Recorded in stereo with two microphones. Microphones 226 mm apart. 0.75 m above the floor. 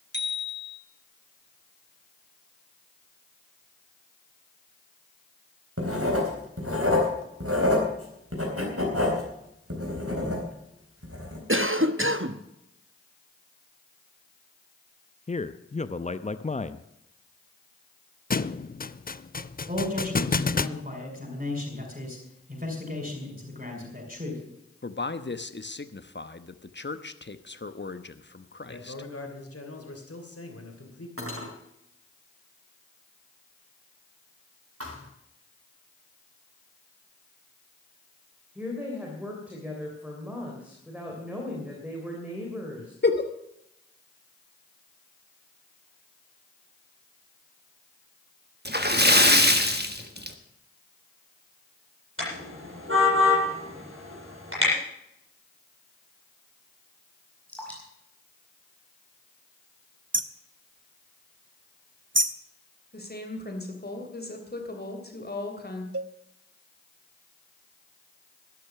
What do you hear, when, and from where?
0.1 s a bicycle bell: 45° left (ahead or behind), 2 m
5.8 s writing: 75° right (ahead or behind), 4 m
11.5 s a cough: 60° right (ahead or behind), 1.0 m
15.3 s a man speaking: 30° left (ahead or behind), 0.5 m
18.3 s a thud: 40° left (ahead or behind), 0.5 m
19.7 s a man speaking: 40° right (ahead or behind), 5.5 m
24.8 s a man speaking: 50° left (ahead or behind), 0.9 m
28.7 s a man speaking: 80° left, 2.5 m
31.2 s cutlery clinking: 70° right (ahead or behind), 4.5 m
34.8 s a thud: 80° right, 3.5 m
38.5 s a woman speaking: 5° right (ahead or behind), 3 m
43.0 s a giggle: 50° left (ahead or behind), 1.3 m
48.6 s a splash: 45° right (ahead or behind), 1.4 m
52.2 s a car horn: 55° right (ahead or behind), 8 m
57.5 s dripping: 5° left (ahead or behind), 4.5 m
60.1 s hammering: 55° right (ahead or behind), 0.7 m
62.9 s a woman speaking: 45° left (ahead or behind), 3 m
65.9 s a cowbell: 75° right (ahead or behind), 0.6 m